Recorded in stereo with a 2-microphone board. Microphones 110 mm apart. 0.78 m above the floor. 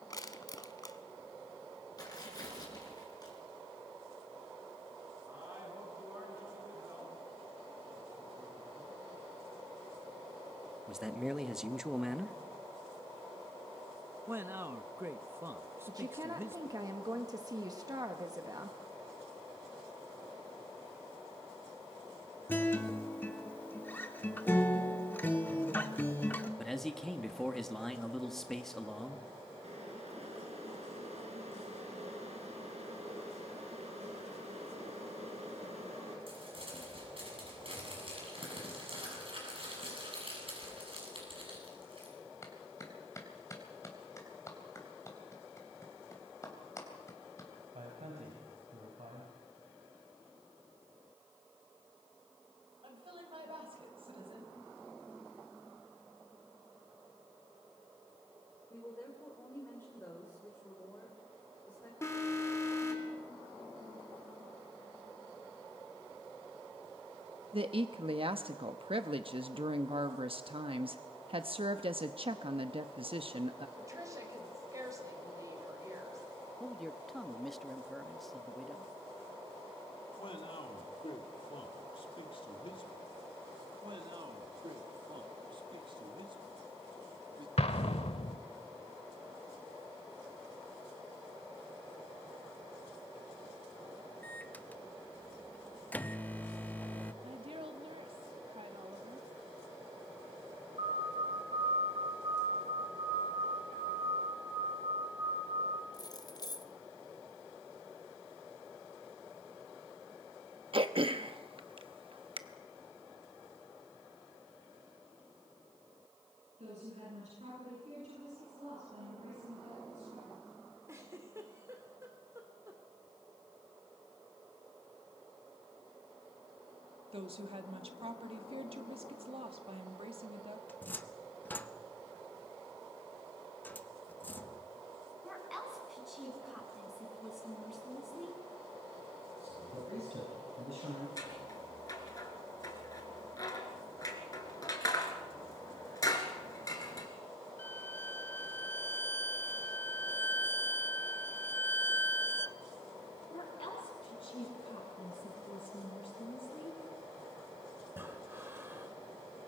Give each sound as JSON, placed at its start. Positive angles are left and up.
{"t": 0.1, "sound": "crushing", "side_deg": 35, "distance_m": 1.1}
{"t": 2.0, "sound": "tearing paper", "side_deg": 35, "distance_m": 6.5}
{"t": 5.2, "sound": "a man speaking", "side_deg": -25, "distance_m": 9.5}
{"t": 10.9, "sound": "a man speaking", "side_deg": -5, "distance_m": 0.9}
{"t": 14.3, "sound": "a man speaking", "side_deg": -20, "distance_m": 0.7}
{"t": 15.9, "sound": "a woman speaking", "side_deg": -35, "distance_m": 1.1}
{"t": 22.5, "sound": "a guitar", "side_deg": 20, "distance_m": 1.2}
{"t": 26.6, "sound": "a man speaking", "side_deg": 5, "distance_m": 1.4}
{"t": 29.6, "sound": "boiling", "side_deg": -75, "distance_m": 4.5}
{"t": 36.3, "sound": "crumpling", "side_deg": -55, "distance_m": 7.0}
{"t": 42.4, "sound": "a clap", "side_deg": 25, "distance_m": 3.5}
{"t": 47.7, "sound": "a man speaking", "side_deg": -85, "distance_m": 4.0}
{"t": 52.8, "sound": "a woman speaking", "side_deg": -55, "distance_m": 5.5}
{"t": 58.7, "sound": "a woman speaking", "side_deg": 20, "distance_m": 3.5}
{"t": 62.0, "sound": "an alarm", "side_deg": 25, "distance_m": 3.5}
{"t": 67.5, "sound": "a woman speaking", "side_deg": -55, "distance_m": 0.8}
{"t": 73.8, "sound": "a woman speaking", "side_deg": -30, "distance_m": 4.0}
{"t": 76.6, "sound": "a man speaking", "side_deg": 0, "distance_m": 0.9}
{"t": 80.2, "sound": "a man speaking", "side_deg": 55, "distance_m": 2.5}
{"t": 83.8, "sound": "a man speaking", "side_deg": -45, "distance_m": 1.9}
{"t": 87.6, "sound": "an explosion", "side_deg": 70, "distance_m": 1.1}
{"t": 94.2, "sound": "a microwave", "side_deg": 15, "distance_m": 0.6}
{"t": 97.2, "sound": "a woman speaking", "side_deg": -55, "distance_m": 1.4}
{"t": 100.8, "sound": "a siren", "side_deg": -60, "distance_m": 4.0}
{"t": 105.9, "sound": "keys jangling", "side_deg": 35, "distance_m": 0.5}
{"t": 110.7, "sound": "throat clearing", "side_deg": -55, "distance_m": 0.9}
{"t": 116.6, "sound": "a woman speaking", "side_deg": -85, "distance_m": 10.0}
{"t": 120.9, "sound": "a giggle", "side_deg": -25, "distance_m": 3.0}
{"t": 127.1, "sound": "a woman speaking", "side_deg": -60, "distance_m": 1.7}
{"t": 130.7, "sound": "a cupboard door", "side_deg": 15, "distance_m": 0.8}
{"t": 135.2, "sound": "a woman speaking", "side_deg": -5, "distance_m": 7.5}
{"t": 139.4, "sound": "a man speaking", "side_deg": -70, "distance_m": 6.0}
{"t": 141.2, "sound": "scissors", "side_deg": 30, "distance_m": 3.0}
{"t": 147.6, "sound": "a violin", "side_deg": 20, "distance_m": 0.6}
{"t": 153.3, "sound": "a woman speaking", "side_deg": 55, "distance_m": 6.5}
{"t": 157.9, "sound": "breathing", "side_deg": -20, "distance_m": 1.5}